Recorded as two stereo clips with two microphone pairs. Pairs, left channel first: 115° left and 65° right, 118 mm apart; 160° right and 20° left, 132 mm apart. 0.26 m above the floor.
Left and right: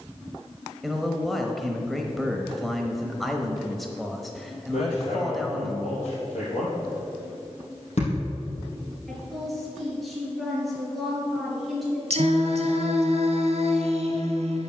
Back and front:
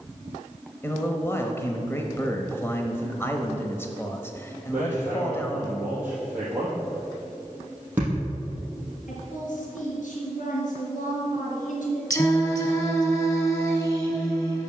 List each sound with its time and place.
0.8 s a man speaking: 170° right, 0.9 m
4.7 s hammering: 100° left, 4 m
9.1 s a woman speaking: 160° right, 4 m
12.1 s singing: 95° right, 1.5 m